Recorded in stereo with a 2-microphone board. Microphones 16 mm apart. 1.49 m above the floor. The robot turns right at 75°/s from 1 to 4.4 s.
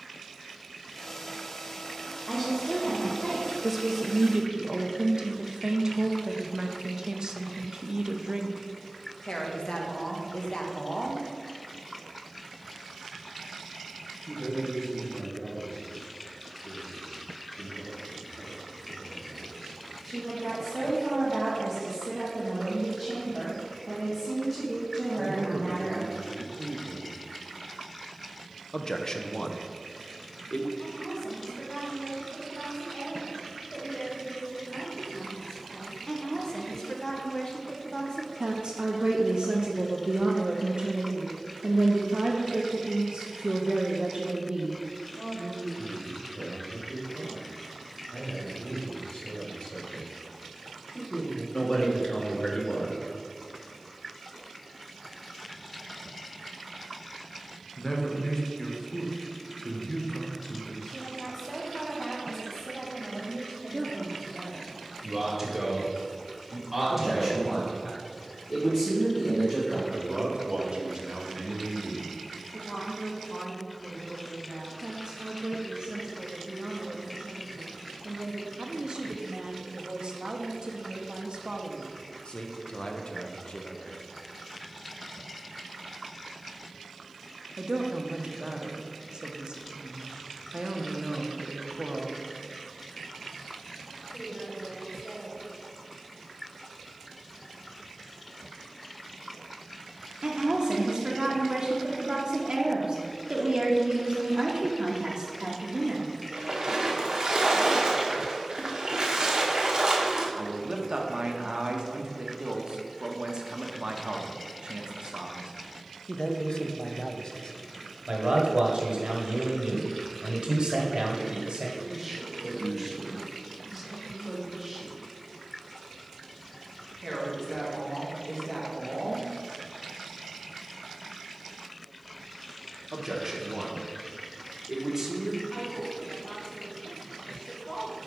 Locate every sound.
2.3 s a woman speaking: 5° left, 1.3 m; by 3.5 s 100° left, 1.3 m
3.6 s a woman speaking: 175° right, 0.6 m; by 8.6 s 115° right, 0.6 m
9.2 s a woman speaking: 80° left, 0.9 m
14.3 s a man speaking: 35° left (ahead or behind), 1.8 m
20.0 s a woman speaking: 15° left (ahead or behind), 1.3 m
25.2 s a man speaking: 60° right (ahead or behind), 0.6 m
28.7 s a man speaking: 40° left (ahead or behind), 0.6 m
30.8 s a woman speaking: 55° left (ahead or behind), 2 m
36.1 s a woman speaking: 45° left (ahead or behind), 1.1 m
38.4 s a woman speaking: 65° right (ahead or behind), 0.5 m
45.2 s a man speaking: 50° left (ahead or behind), 1.7 m
51.5 s a man speaking: 70° left (ahead or behind), 1.4 m
57.8 s a man speaking: 35° left (ahead or behind), 1.1 m
60.8 s a woman speaking: 35° left (ahead or behind), 2.0 m
63.6 s a woman speaking: 15° left (ahead or behind), 0.7 m
65.0 s a man speaking: 5° right (ahead or behind), 1.9 m
66.9 s a man speaking: 25° left (ahead or behind), 1.4 m
69.9 s a man speaking: 65° right (ahead or behind), 1.0 m
72.5 s a woman speaking: 85° left, 1.6 m
74.8 s a woman speaking: 60° right (ahead or behind), 0.7 m
78.6 s a woman speaking: 65° right (ahead or behind), 0.8 m
82.2 s a man speaking: 75° left (ahead or behind), 0.7 m
87.6 s a woman speaking: 65° right (ahead or behind), 0.7 m
94.1 s a woman speaking: centre (ahead or behind), 1.9 m
100.2 s a woman speaking: 65° right (ahead or behind), 0.8 m
106.3 s a splash: 50° right (ahead or behind), 0.9 m
110.4 s a man speaking: 60° right (ahead or behind), 0.8 m
116.1 s a man speaking: 55° left (ahead or behind), 0.6 m
118.1 s a man speaking: 70° right (ahead or behind), 1.3 m
121.8 s a man speaking: 10° right (ahead or behind), 1.5 m
127.0 s a woman speaking: 15° left (ahead or behind), 1.8 m
132.9 s a man speaking: 30° right (ahead or behind), 1.1 m
135.5 s a woman speaking: 80° left, 1.8 m